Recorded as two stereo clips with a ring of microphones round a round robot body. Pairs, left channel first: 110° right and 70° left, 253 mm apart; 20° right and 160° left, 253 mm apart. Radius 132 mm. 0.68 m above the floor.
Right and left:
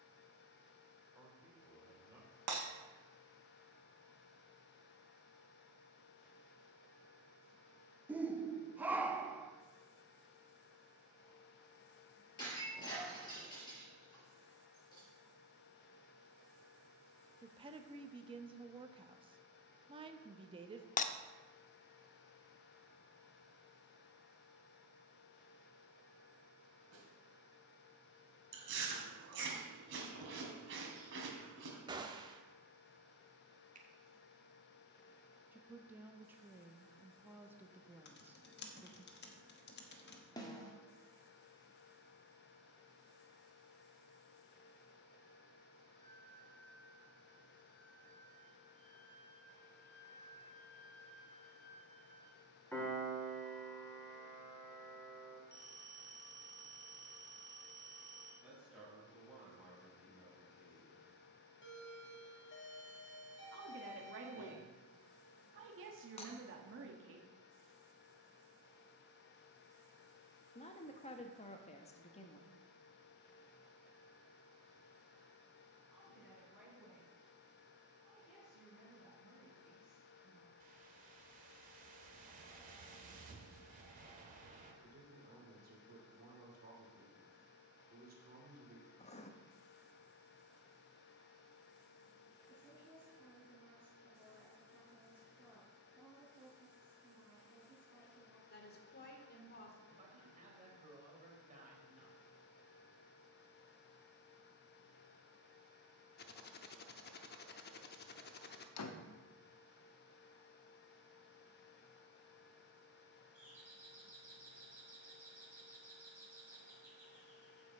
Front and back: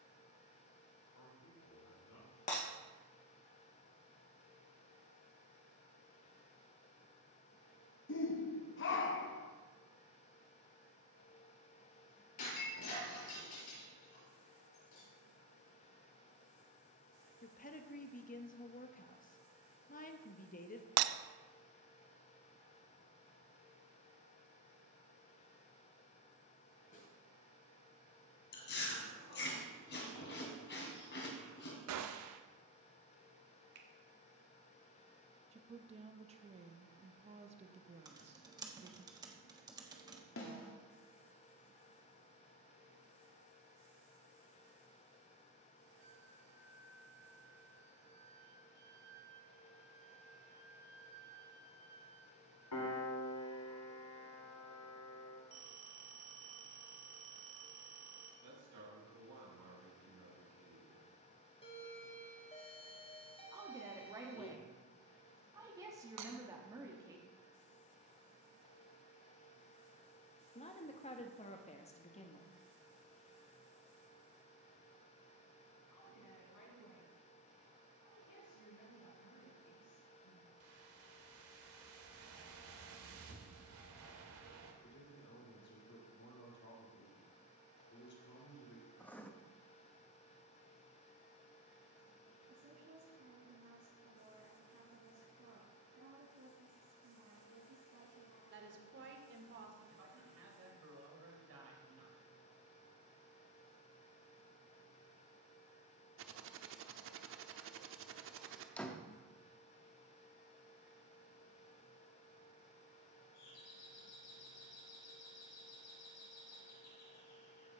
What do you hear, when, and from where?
1.1 s a man speaking: 10° right, 2.5 m
2.5 s breaking glass: 40° left, 2.5 m
8.1 s a shout: 15° right, 0.7 m
12.4 s breaking glass: 40° right, 5 m
17.4 s a woman speaking: 10° left, 0.9 m
21.0 s breaking glass: 170° right, 0.5 m
26.9 s a snare drum: 35° left, 2.5 m
28.5 s chewing: 25° left, 2.5 m
31.9 s a gunshot: 140° left, 0.9 m
33.8 s a finger snap: 120° left, 1.4 m
35.5 s a woman speaking: 140° left, 0.8 m
38.0 s typing on a keyboard: 135° right, 1.2 m
40.4 s a snare drum: 40° right, 1.9 m
46.0 s a flute: 175° left, 5 m
52.7 s a piano: 30° right, 2 m
55.5 s a phone ringing: 160° right, 2.5 m
58.4 s a man speaking: 155° left, 4.5 m
61.6 s a doorbell: 85° right, 1.6 m
63.5 s a woman speaking: 85° left, 1.2 m
66.2 s breaking glass: straight behind, 1.6 m
70.5 s a woman speaking: 65° right, 0.8 m
75.9 s a woman speaking: 20° right, 6 m
80.6 s a whoosh: 125° left, 1.6 m
84.8 s a man speaking: 20° left, 2.5 m
89.0 s writing: 100° right, 0.8 m
92.5 s a woman speaking: 145° left, 5.5 m
98.5 s a woman speaking: 160° right, 1.9 m
99.9 s a man speaking: 130° left, 3 m
106.2 s typing on a keyboard: 165° right, 0.8 m
108.8 s a door slam: 105° right, 0.9 m
113.3 s a doorbell: 15° right, 5 m